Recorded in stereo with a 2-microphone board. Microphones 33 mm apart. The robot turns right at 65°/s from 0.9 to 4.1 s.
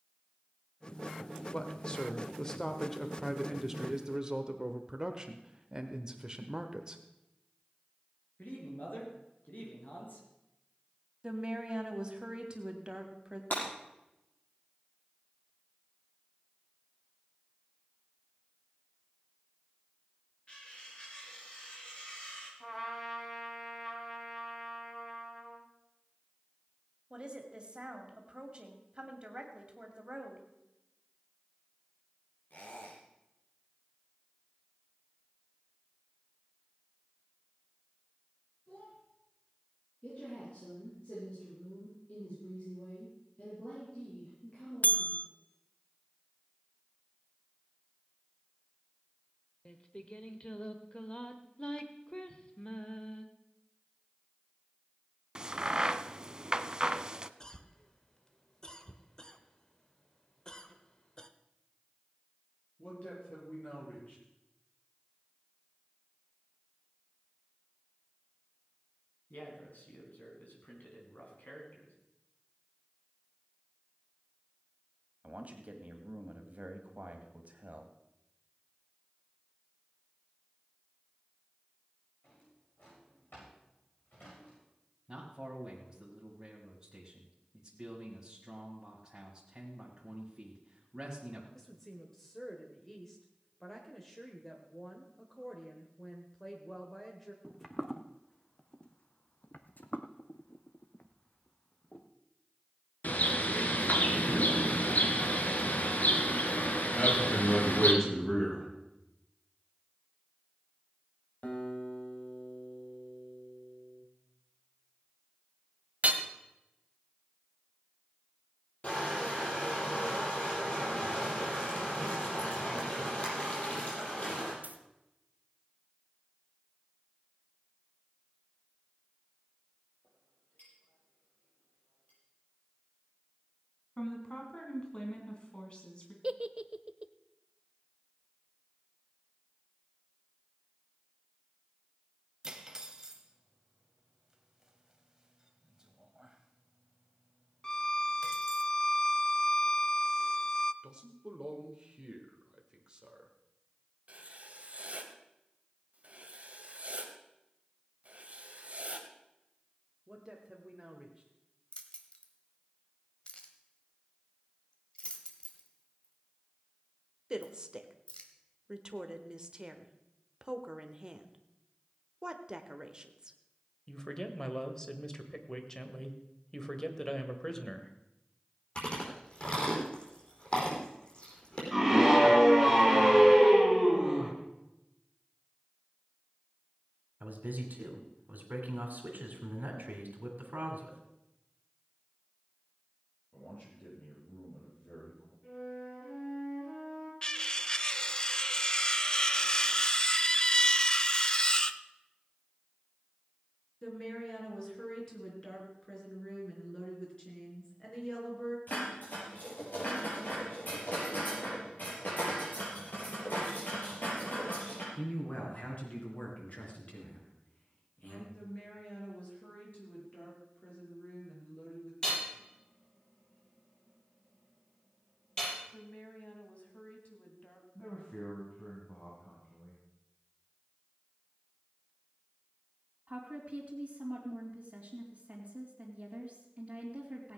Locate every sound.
1.5 s a man speaking: 25° left (ahead or behind), 1.0 m; by 7.0 s 25° right (ahead or behind), 1.0 m
8.4 s a man speaking: 70° left (ahead or behind), 5 m
11.2 s a woman speaking: 30° right (ahead or behind), 2.5 m
13.5 s breaking glass: 75° left (ahead or behind), 6 m
20.5 s cutlery clinking: 35° left (ahead or behind), 3 m
22.6 s a trumpet: centre (ahead or behind), 1.8 m
27.1 s a woman speaking: 30° right (ahead or behind), 2.5 m
32.5 s a squeak: 75° left (ahead or behind), 4.5 m
38.7 s a child speaking: 35° left (ahead or behind), 3.5 m
40.0 s a woman speaking: 45° left (ahead or behind), 6 m
44.8 s a bell: 55° left (ahead or behind), 0.6 m
49.6 s singing: 35° left (ahead or behind), 1.1 m
55.4 s a crack: 30° right (ahead or behind), 0.5 m
57.4 s a cough: 25° left (ahead or behind), 1.0 m
62.8 s a man speaking: 55° left (ahead or behind), 7.5 m
69.3 s a man speaking: 70° left (ahead or behind), 4 m
75.2 s a man speaking: 50° right (ahead or behind), 1.8 m
82.2 s a drawer: 75° left (ahead or behind), 8 m
85.1 s a man speaking: 25° right (ahead or behind), 2 m
91.5 s a woman speaking: 10° left (ahead or behind), 1.5 m
97.4 s footsteps: 5° left (ahead or behind), 1.4 m; by 102.0 s 55° left (ahead or behind), 1.7 m
103.0 s a bird: 65° left (ahead or behind), 1.5 m
106.9 s a man speaking: 25° left (ahead or behind), 6.5 m
111.4 s a guitar: 55° left (ahead or behind), 2.5 m
116.0 s hammering: 55° right (ahead or behind), 1.7 m
118.8 s crushing: 45° left (ahead or behind), 4.5 m
124.6 s a dropped coin: 70° right (ahead or behind), 1.1 m
130.0 s a clink: 65° left (ahead or behind), 7 m
134.0 s a woman speaking: 35° left (ahead or behind), 2.5 m
136.2 s a giggle: 35° right (ahead or behind), 0.6 m
142.4 s cutlery clinking: 15° right (ahead or behind), 1.3 m
147.6 s a violin: 25° left (ahead or behind), 0.5 m
150.8 s a man speaking: 25° right (ahead or behind), 1.3 m
154.1 s writing: 50° right (ahead or behind), 1.6 m
160.1 s a man speaking: 20° right (ahead or behind), 1.4 m
161.7 s keys jangling: 40° left (ahead or behind), 1.5 m
167.3 s a woman speaking: 25° right (ahead or behind), 1.0 m
173.9 s a man speaking: 20° left (ahead or behind), 1.4 m
178.8 s chewing: 35° left (ahead or behind), 4.5 m
181.7 s a scream: centre (ahead or behind), 4.5 m
187.2 s a man speaking: 70° right (ahead or behind), 2.5 m
193.3 s a man speaking: 60° left (ahead or behind), 7.5 m
195.4 s a flute: 35° left (ahead or behind), 6 m
197.2 s cutlery clinking: 25° left (ahead or behind), 0.5 m
203.8 s a woman speaking: 30° left (ahead or behind), 5 m
208.7 s dishes clattering: 75° left (ahead or behind), 5.5 m
215.0 s a man speaking: 50° left (ahead or behind), 4 m
218.3 s a woman speaking: 50° left (ahead or behind), 7 m
222.0 s hammering: 30° left (ahead or behind), 6.5 m
225.7 s a woman speaking: 50° left (ahead or behind), 3 m
227.8 s a man speaking: 45° left (ahead or behind), 3 m
233.1 s a woman speaking: 55° right (ahead or behind), 2.5 m